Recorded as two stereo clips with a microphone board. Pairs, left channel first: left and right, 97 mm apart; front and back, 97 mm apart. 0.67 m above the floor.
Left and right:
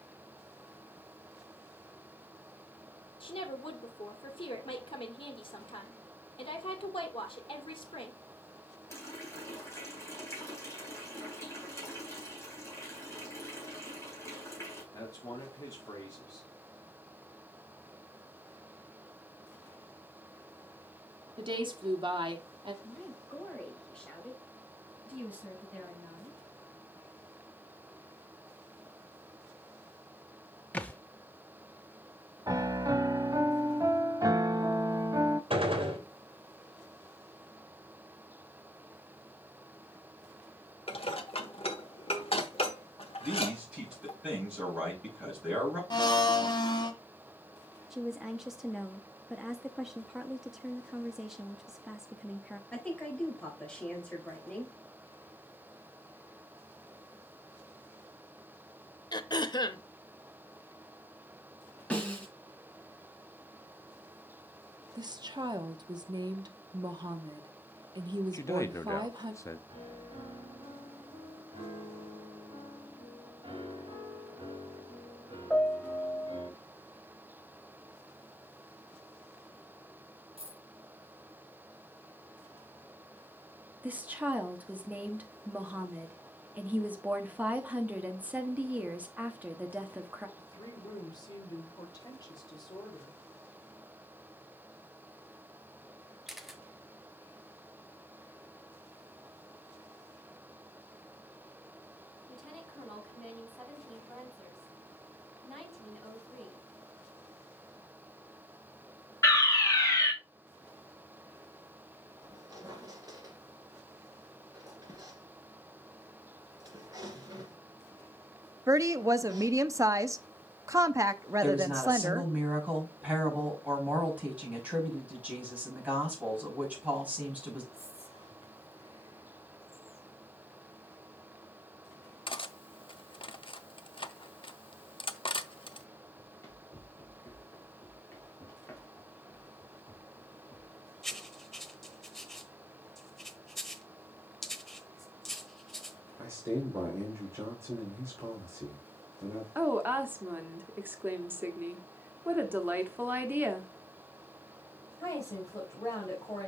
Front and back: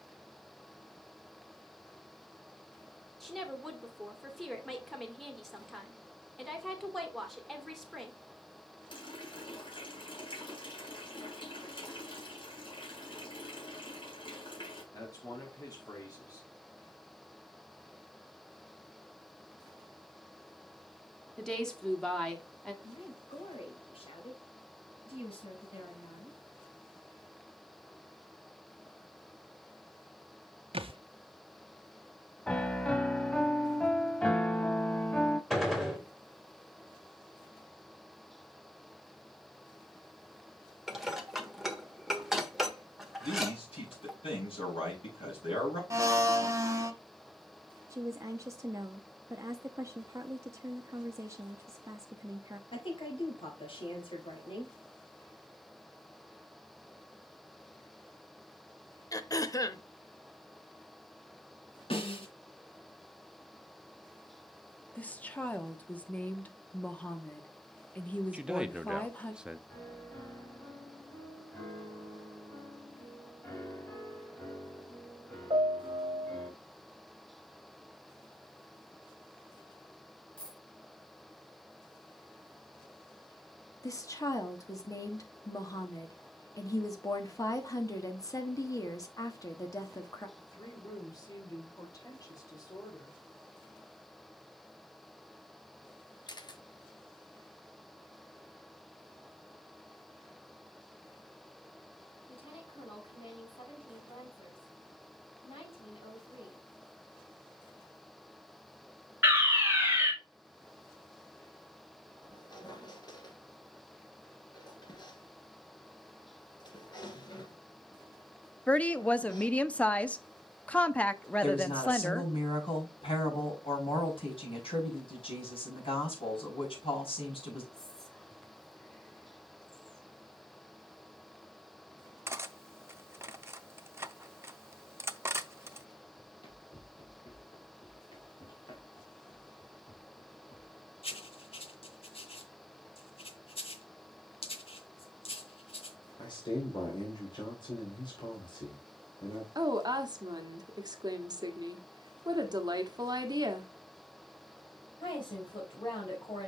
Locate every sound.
3.2 s a woman speaking: 90° left, 2 m
8.9 s a running tap: 30° left, 3 m
14.9 s a man speaking: 40° left, 1.8 m
21.4 s a woman speaking: 85° right, 1.5 m
22.8 s a woman speaking: 10° left, 3.5 m
25.1 s a woman speaking: 15° right, 4 m
30.7 s a thud: 165° left, 0.6 m
32.5 s a piano: 75° right, 0.5 m
35.5 s a gunshot: 90° right, 1.7 m
40.9 s dishes clattering: 95° left, 1.2 m
43.2 s a man speaking: 10° right, 4.5 m
45.9 s a blender: 125° left, 0.9 m
47.9 s a woman speaking: 170° right, 0.7 m
52.7 s a woman speaking: 10° left, 3.5 m
59.1 s throat clearing: 50° left, 0.7 m
61.9 s a snare drum: 10° left, 2.5 m
65.0 s a woman speaking: 70° right, 0.9 m
68.3 s a man speaking: 105° left, 0.6 m
69.7 s a piano: 60° right, 4 m
75.5 s a piano: 165° left, 2.0 m
80.4 s a dropped coin: 75° right, 2 m
83.8 s a woman speaking: 25° right, 1.2 m
90.4 s a woman speaking: 45° left, 2.5 m
96.3 s a camera shutter: 5° right, 1.0 m
102.3 s a woman speaking: straight ahead, 5 m
109.2 s a fire alarm: 125° left, 1.9 m
112.2 s a squeak: 40° right, 2.0 m
118.7 s a woman speaking: 65° right, 0.5 m
121.4 s a woman speaking: 15° right, 5 m
127.7 s whispering: 85° left, 2.5 m
132.3 s cutlery clinking: 115° left, 0.6 m
136.2 s running footsteps: 25° left, 3 m
141.0 s writing: 5° left, 0.9 m
146.2 s a man speaking: 30° right, 2 m
149.6 s a woman speaking: 155° right, 1.2 m
155.0 s a woman speaking: 30° left, 3.5 m